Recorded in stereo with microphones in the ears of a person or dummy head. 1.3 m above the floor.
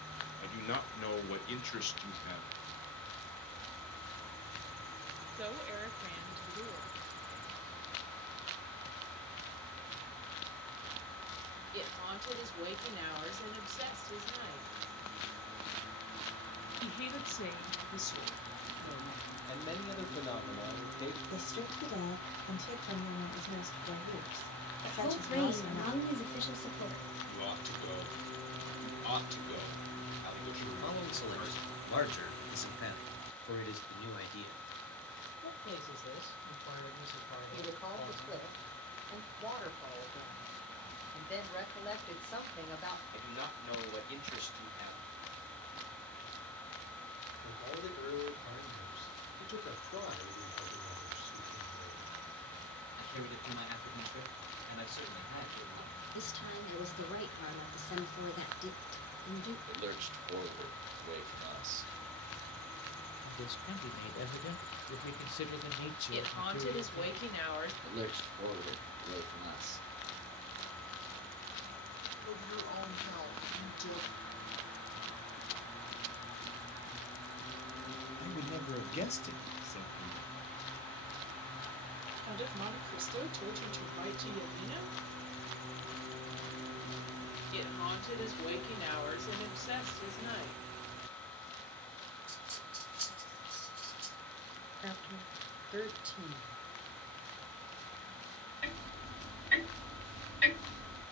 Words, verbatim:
I do not know what interest you have. So Eric ran to the door. It haunted his waking hours and obsessed his nights. He hated seeing the sword, um, and many other phenomena that take. They stripped the dead and took from them what was most precious. I felt drained on all of his official support. You ought to go. You ought to go. Alligator Following so lar- larger is emphatic, for it is the new idea. What place is this? Inquired Missus Barlow. He recalled the cliff and waterfall again, and then recollected something about. I do not know what interest you have. Like all the earlier pioneers, he took a pride in helping others who came later. I carried it through my African trip, and I certainly had good luck. This time it was the right Barlow to send for that dipped and duped. It lurched forward, away from us. This can be made evident if we consider the nature it of haunted his waking hours. It lurched forward, away from us. Of your own help, you took. I would never have guessed it, said he. Count of Monte Cristo told you to write to Yelena? It haunted his waking hours and obsessed his nights. Chapter thirteen.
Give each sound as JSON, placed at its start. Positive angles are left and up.
{"t": 0.4, "sound": "a man speaking", "side_deg": 30, "distance_m": 0.7}
{"t": 5.3, "sound": "a woman speaking", "side_deg": -10, "distance_m": 0.5}
{"t": 11.7, "sound": "a woman speaking", "side_deg": -20, "distance_m": 0.6}
{"t": 16.8, "sound": "a woman speaking", "side_deg": 55, "distance_m": 0.7}
{"t": 19.5, "sound": "a man speaking", "side_deg": 25, "distance_m": 0.6}
{"t": 21.3, "sound": "a woman speaking", "side_deg": 80, "distance_m": 1.1}
{"t": 24.8, "sound": "a woman speaking", "side_deg": 45, "distance_m": 1.2}
{"t": 27.3, "sound": "a man speaking", "side_deg": 40, "distance_m": 1.5}
{"t": 30.6, "sound": "a man speaking", "side_deg": 60, "distance_m": 0.8}
{"t": 35.4, "sound": "a man speaking", "side_deg": 35, "distance_m": 0.8}
{"t": 37.5, "sound": "a woman speaking", "side_deg": 10, "distance_m": 0.8}
{"t": 43.1, "sound": "a man speaking", "side_deg": 60, "distance_m": 1.6}
{"t": 47.4, "sound": "a man speaking", "side_deg": 60, "distance_m": 1.5}
{"t": 53.0, "sound": "a man speaking", "side_deg": 70, "distance_m": 1.3}
{"t": 56.1, "sound": "a woman speaking", "side_deg": 80, "distance_m": 1.3}
{"t": 59.7, "sound": "a man speaking", "side_deg": -45, "distance_m": 0.8}
{"t": 63.2, "sound": "a man speaking", "side_deg": 65, "distance_m": 0.5}
{"t": 66.1, "sound": "a woman speaking", "side_deg": 70, "distance_m": 0.7}
{"t": 67.8, "sound": "a man speaking", "side_deg": -30, "distance_m": 0.6}
{"t": 72.2, "sound": "a woman speaking", "side_deg": 75, "distance_m": 0.9}
{"t": 78.2, "sound": "a man speaking", "side_deg": 30, "distance_m": 0.5}
{"t": 82.2, "sound": "a woman speaking", "side_deg": -30, "distance_m": 0.6}
{"t": 87.5, "sound": "a woman speaking", "side_deg": 35, "distance_m": 0.9}
{"t": 92.3, "sound": "a dropped coin", "side_deg": 0, "distance_m": 0.5}
{"t": 94.8, "sound": "a woman speaking", "side_deg": -5, "distance_m": 0.5}
{"t": 98.6, "sound": "ticking", "side_deg": 10, "distance_m": 1.7}